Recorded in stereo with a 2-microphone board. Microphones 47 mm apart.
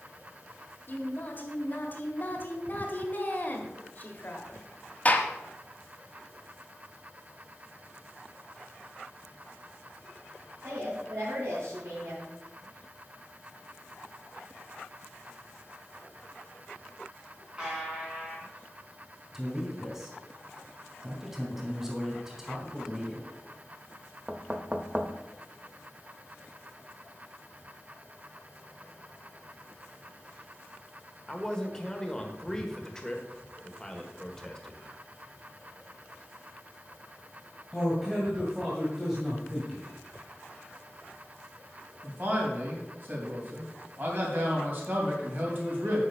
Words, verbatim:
You naughty, naughty, naughty, naughty man, she cried. Say it, whatever it is, she bade him. To relieve this, Doctor Templeton resorted to topical bleeding. I wasn't counting on three for the trip, the pilot protested. Our Canada father does not think it. And finally, said Wilson, I got down on my stomach and held to his ribs.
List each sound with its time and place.
0.9 s a woman speaking: 40° left (ahead or behind), 1.6 m
5.0 s a gunshot: 30° left (ahead or behind), 1.1 m
10.6 s a woman speaking: 65° right (ahead or behind), 2.5 m
17.6 s a buzzer: 20° right (ahead or behind), 4.5 m
19.3 s a man speaking: 10° right (ahead or behind), 2.5 m
24.3 s knocking: 25° right (ahead or behind), 0.7 m
31.3 s a man speaking: 10° left (ahead or behind), 1.4 m
37.7 s a man speaking: 5° right (ahead or behind), 1.7 m
42.0 s a man speaking: 45° right (ahead or behind), 3 m